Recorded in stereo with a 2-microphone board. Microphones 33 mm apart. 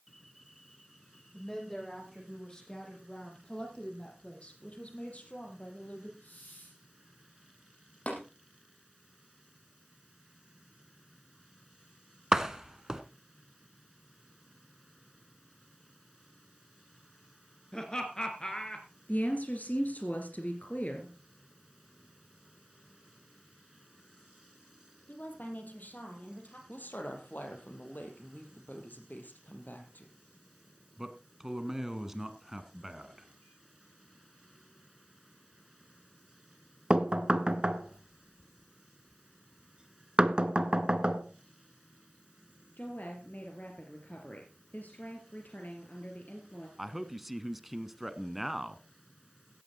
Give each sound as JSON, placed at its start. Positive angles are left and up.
{"t": 1.3, "sound": "a woman speaking", "side_deg": 20, "distance_m": 8.5}
{"t": 6.2, "sound": "a hiss", "side_deg": 65, "distance_m": 5.5}
{"t": 8.1, "sound": "tapping", "side_deg": 50, "distance_m": 6.5}
{"t": 12.3, "sound": "a door slam", "side_deg": -20, "distance_m": 1.3}
{"t": 17.7, "sound": "laughter", "side_deg": 25, "distance_m": 2.5}
{"t": 19.1, "sound": "a woman speaking", "side_deg": 55, "distance_m": 2.5}
{"t": 25.1, "sound": "a woman speaking", "side_deg": 60, "distance_m": 5.0}
{"t": 26.7, "sound": "a woman speaking", "side_deg": 70, "distance_m": 3.5}
{"t": 31.0, "sound": "a man speaking", "side_deg": -15, "distance_m": 1.6}
{"t": 36.9, "sound": "knocking", "side_deg": -30, "distance_m": 1.0}
{"t": 42.8, "sound": "a woman speaking", "side_deg": 60, "distance_m": 3.0}
{"t": 46.8, "sound": "a man speaking", "side_deg": -5, "distance_m": 1.0}